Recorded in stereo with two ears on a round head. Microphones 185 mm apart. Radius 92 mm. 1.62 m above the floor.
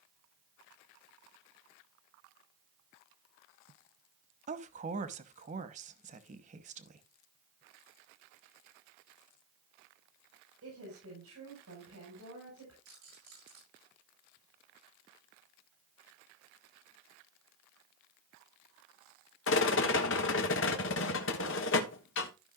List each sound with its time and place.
4.5 s a woman speaking: 35° right (ahead or behind), 1.0 m
10.6 s a woman speaking: 75° right (ahead or behind), 5.5 m
12.8 s a rattle: 50° right (ahead or behind), 8.5 m
19.5 s a rattle: 65° left (ahead or behind), 1.1 m